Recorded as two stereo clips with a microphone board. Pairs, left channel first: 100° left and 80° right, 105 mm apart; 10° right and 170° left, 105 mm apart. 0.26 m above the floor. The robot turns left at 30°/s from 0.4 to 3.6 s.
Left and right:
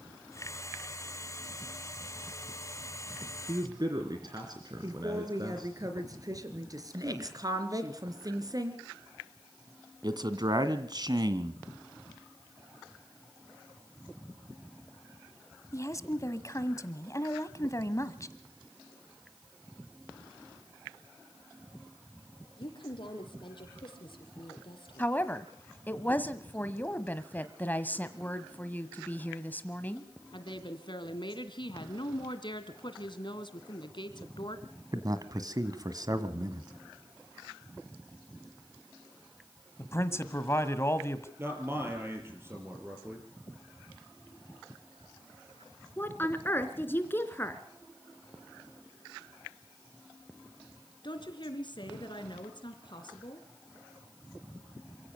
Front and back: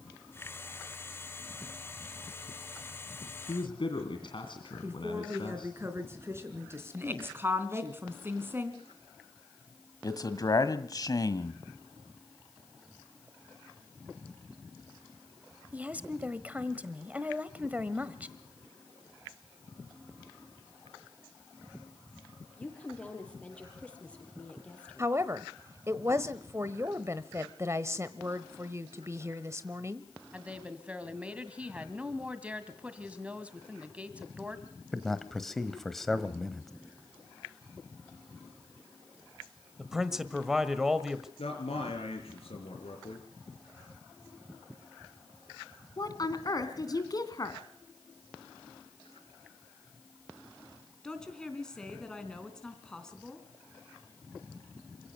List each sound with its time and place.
3.5 s a man speaking: 35° right, 2.5 m; by 5.8 s 40° right, 2.5 m
4.8 s a woman speaking: 125° right, 3.5 m
6.9 s a woman speaking: 125° right, 3 m
10.0 s a man speaking: 50° right, 1.8 m
15.7 s a woman speaking: 105° left, 1.3 m
22.6 s a woman speaking: 70° left, 6.5 m
25.0 s a woman speaking: 150° left, 1.1 m
30.3 s a woman speaking: 95° left, 1.9 m
34.9 s a man speaking: 95° right, 1.5 m
39.8 s a man speaking: 90° left, 1.6 m
41.4 s a man speaking: 15° right, 4.5 m
46.0 s a woman speaking: 35° left, 2.5 m
51.0 s a woman speaking: 70° left, 3.5 m